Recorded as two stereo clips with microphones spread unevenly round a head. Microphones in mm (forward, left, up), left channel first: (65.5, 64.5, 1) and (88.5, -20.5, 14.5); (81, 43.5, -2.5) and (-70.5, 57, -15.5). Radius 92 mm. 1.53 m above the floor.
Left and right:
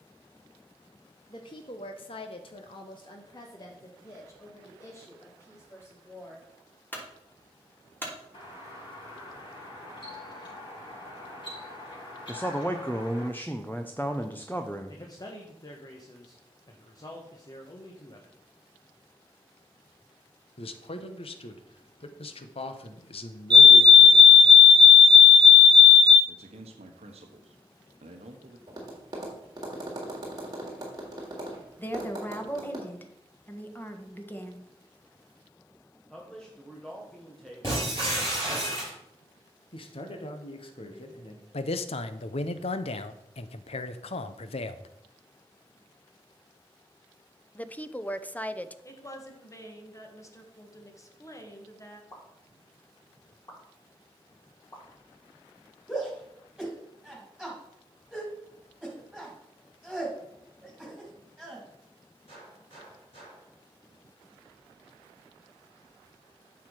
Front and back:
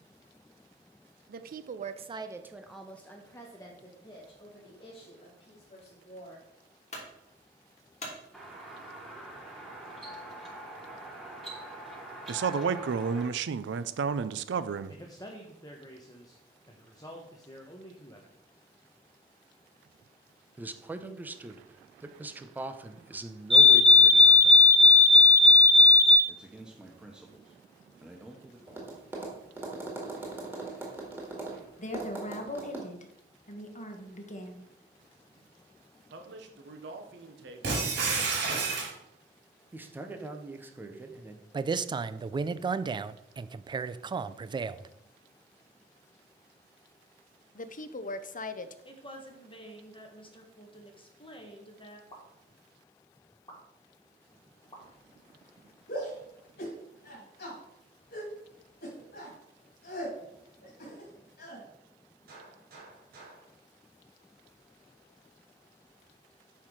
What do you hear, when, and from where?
1.3 s a woman speaking: 170° left, 0.8 m; by 6.4 s 45° left, 3 m
6.9 s a clunk: 35° left, 3 m
8.3 s a doorbell: 85° left, 5 m
12.3 s a man speaking: 175° right, 0.5 m
14.9 s a man speaking: 60° left, 1.1 m
20.6 s a man speaking: 95° left, 0.9 m
23.5 s a fire alarm: 95° right, 1.1 m
26.3 s a man speaking: 100° right, 1.1 m
28.7 s tapping: 105° right, 1.7 m
31.8 s a woman speaking: 35° left, 1.6 m
36.1 s a man speaking: 170° right, 1.3 m
37.6 s breaking glass: straight behind, 5.5 m
39.7 s a man speaking: 100° left, 1.2 m
41.5 s a man speaking: 110° left, 0.6 m
47.5 s a woman speaking: 30° left, 0.7 m
48.9 s a woman speaking: 50° left, 1.9 m
52.1 s a pop: 55° left, 3.5 m
55.9 s a shout: 10° left, 2.5 m
62.3 s a gunshot: 155° left, 4 m